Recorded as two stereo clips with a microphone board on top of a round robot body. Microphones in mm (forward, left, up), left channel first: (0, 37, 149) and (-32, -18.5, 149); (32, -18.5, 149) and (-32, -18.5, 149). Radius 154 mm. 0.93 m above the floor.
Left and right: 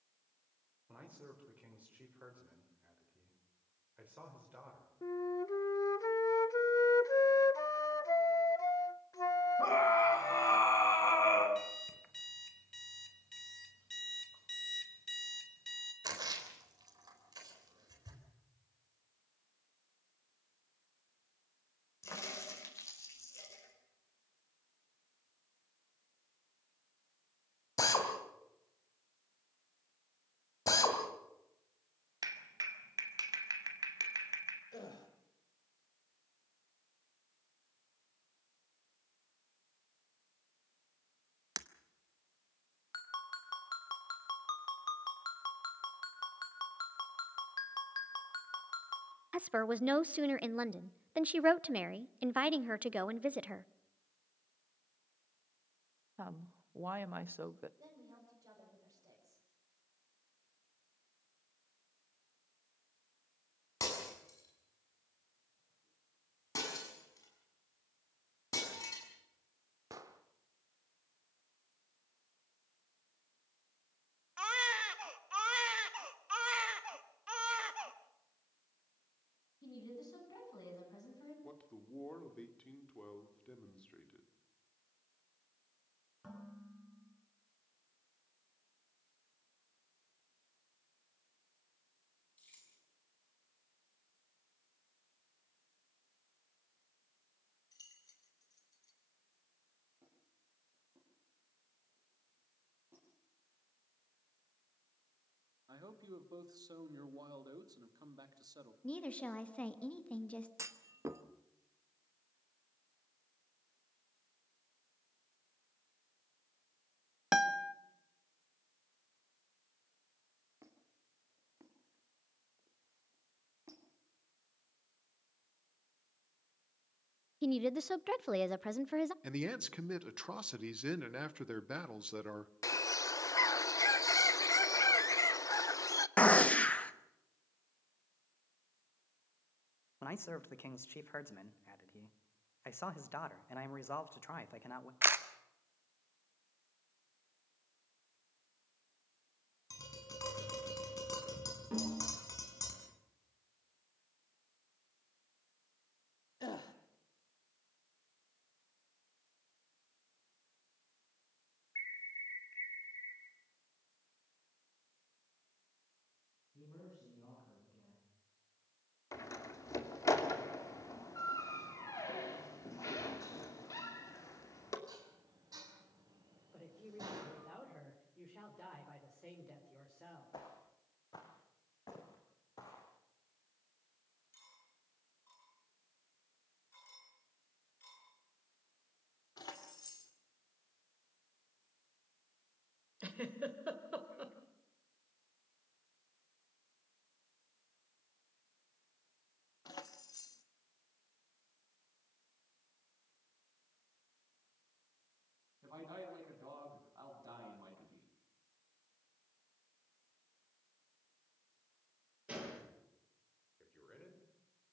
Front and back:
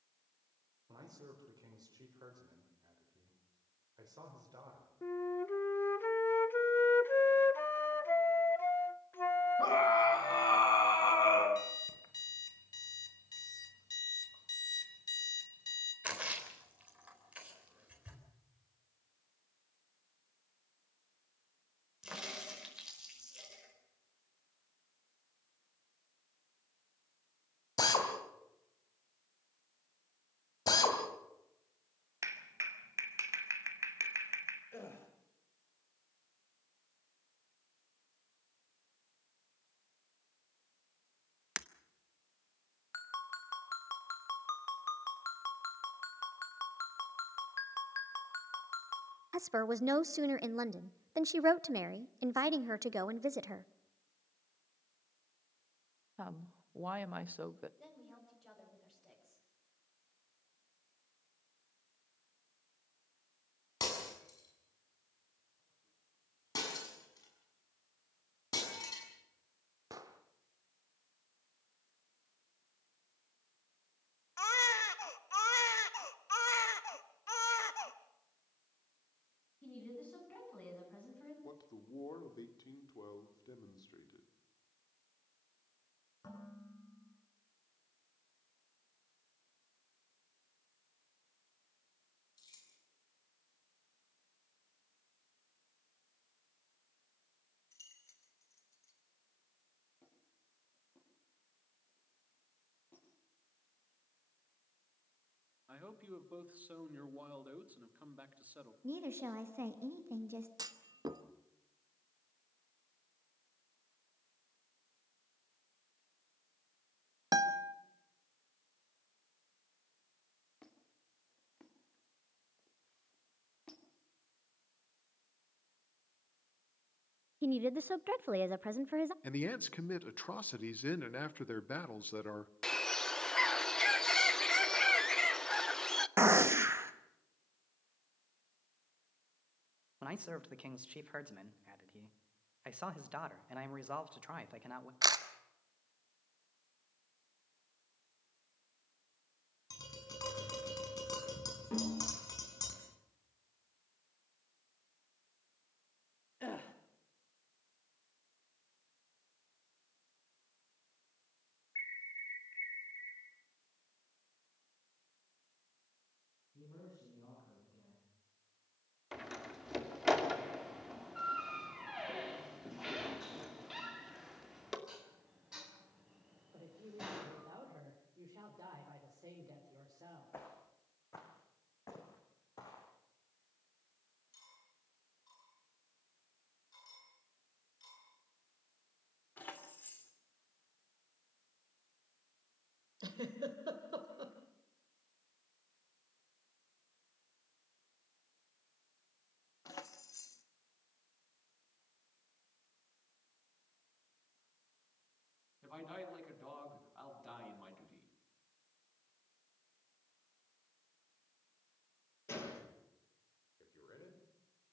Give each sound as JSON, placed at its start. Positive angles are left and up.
{"t": 0.9, "sound": "a man speaking", "azimuth_deg": 175, "distance_m": 4.5}
{"t": 5.0, "sound": "a flute", "azimuth_deg": 50, "distance_m": 0.6}
{"t": 9.6, "sound": "a scream", "azimuth_deg": 15, "distance_m": 8.5}
{"t": 11.6, "sound": "an alarm clock", "azimuth_deg": -25, "distance_m": 1.8}
{"t": 16.0, "sound": "a splash", "azimuth_deg": -110, "distance_m": 4.0}
{"t": 22.0, "sound": "a crack", "azimuth_deg": 100, "distance_m": 5.5}
{"t": 27.8, "sound": "a drill", "azimuth_deg": 25, "distance_m": 3.0}
{"t": 32.2, "sound": "a clap", "azimuth_deg": -135, "distance_m": 2.5}
{"t": 34.7, "sound": "a gasp", "azimuth_deg": 55, "distance_m": 3.0}
{"t": 41.6, "sound": "breaking glass", "azimuth_deg": -105, "distance_m": 0.8}
{"t": 42.9, "sound": "a ringtone", "azimuth_deg": 50, "distance_m": 1.6}
{"t": 49.3, "sound": "a woman speaking", "azimuth_deg": 175, "distance_m": 0.7}
{"t": 56.2, "sound": "a woman speaking", "azimuth_deg": -135, "distance_m": 0.9}
{"t": 57.8, "sound": "a woman speaking", "azimuth_deg": -90, "distance_m": 7.5}
{"t": 63.8, "sound": "breaking glass", "azimuth_deg": 25, "distance_m": 6.5}
{"t": 69.9, "sound": "an explosion", "azimuth_deg": -150, "distance_m": 0.8}
{"t": 74.4, "sound": "a baby crying", "azimuth_deg": -45, "distance_m": 0.8}
{"t": 79.6, "sound": "a woman speaking", "azimuth_deg": 70, "distance_m": 9.5}
{"t": 81.4, "sound": "a man speaking", "azimuth_deg": -15, "distance_m": 2.5}
{"t": 86.2, "sound": "dishes clattering", "azimuth_deg": -35, "distance_m": 9.5}
{"t": 92.4, "sound": "keys jangling", "azimuth_deg": -10, "distance_m": 5.5}
{"t": 97.7, "sound": "keys jangling", "azimuth_deg": 40, "distance_m": 3.0}
{"t": 100.0, "sound": "a squeak", "azimuth_deg": -60, "distance_m": 8.0}
{"t": 105.7, "sound": "a man speaking", "azimuth_deg": -115, "distance_m": 2.0}
{"t": 108.8, "sound": "a woman speaking", "azimuth_deg": 130, "distance_m": 1.7}
{"t": 110.6, "sound": "a clunk", "azimuth_deg": -165, "distance_m": 1.3}
{"t": 117.3, "sound": "a guitar", "azimuth_deg": 160, "distance_m": 1.5}
{"t": 120.6, "sound": "a squeak", "azimuth_deg": -80, "distance_m": 2.5}
{"t": 127.4, "sound": "a woman speaking", "azimuth_deg": 160, "distance_m": 0.5}
{"t": 129.2, "sound": "a man speaking", "azimuth_deg": -55, "distance_m": 1.0}
{"t": 132.6, "sound": "a bird", "azimuth_deg": 80, "distance_m": 0.7}
{"t": 136.2, "sound": "a gunshot", "azimuth_deg": 130, "distance_m": 1.0}
{"t": 140.0, "sound": "a man speaking", "azimuth_deg": 110, "distance_m": 1.3}
{"t": 145.0, "sound": "a camera shutter", "azimuth_deg": -175, "distance_m": 1.1}
{"t": 149.7, "sound": "tapping", "azimuth_deg": 25, "distance_m": 5.0}
{"t": 151.7, "sound": "a snare drum", "azimuth_deg": -55, "distance_m": 9.0}
{"t": 156.4, "sound": "a gasp", "azimuth_deg": 70, "distance_m": 0.9}
{"t": 161.8, "sound": "an alarm", "azimuth_deg": 25, "distance_m": 7.0}
{"t": 166.5, "sound": "a man speaking", "azimuth_deg": 25, "distance_m": 9.5}
{"t": 169.1, "sound": "a door slam", "azimuth_deg": 95, "distance_m": 2.5}
{"t": 174.9, "sound": "dishes clattering", "azimuth_deg": -100, "distance_m": 5.0}
{"t": 176.5, "sound": "a woman speaking", "azimuth_deg": 150, "distance_m": 4.0}
{"t": 180.3, "sound": "footsteps", "azimuth_deg": 60, "distance_m": 3.5}
{"t": 184.3, "sound": "cutlery clinking", "azimuth_deg": 5, "distance_m": 8.5}
{"t": 189.4, "sound": "keys jangling", "azimuth_deg": 65, "distance_m": 2.5}
{"t": 193.0, "sound": "a giggle", "azimuth_deg": 170, "distance_m": 1.8}
{"t": 199.7, "sound": "keys jangling", "azimuth_deg": 35, "distance_m": 0.9}
{"t": 205.6, "sound": "a man speaking", "azimuth_deg": -90, "distance_m": 8.0}
{"t": 212.3, "sound": "a gunshot", "azimuth_deg": -50, "distance_m": 9.5}
{"t": 213.6, "sound": "a man speaking", "azimuth_deg": -15, "distance_m": 5.0}